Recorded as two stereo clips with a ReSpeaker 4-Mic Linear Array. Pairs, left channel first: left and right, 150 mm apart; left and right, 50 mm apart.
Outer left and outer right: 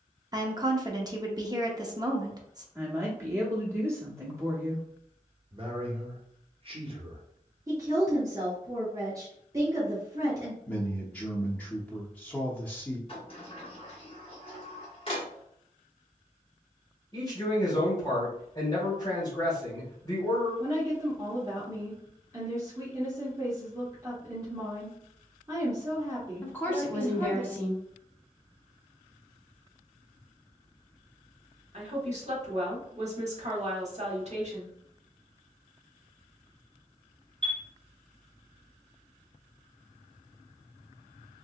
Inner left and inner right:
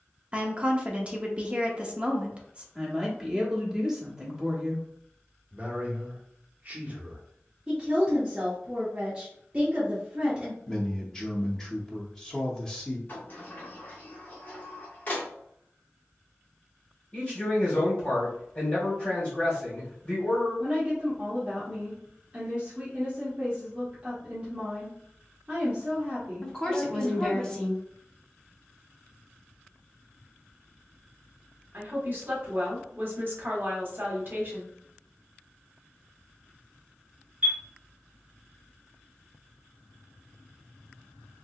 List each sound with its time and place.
0.3 s a woman speaking: 25° right (ahead or behind), 0.7 m
2.8 s a woman speaking: 20° right (ahead or behind), 1.3 m
5.5 s a man speaking: 40° right (ahead or behind), 1.1 m
7.7 s a woman speaking: 25° right (ahead or behind), 1.0 m
10.7 s a man speaking: 10° left (ahead or behind), 0.7 m
13.1 s a sliding door: 35° left (ahead or behind), 1.4 m
17.1 s a man speaking: 25° left (ahead or behind), 1.9 m
20.6 s a woman speaking: 25° right (ahead or behind), 1.1 m
26.4 s a woman speaking: 15° left (ahead or behind), 1.1 m
31.7 s a woman speaking: 50° right (ahead or behind), 1.4 m
37.4 s a chime: 30° right (ahead or behind), 1.2 m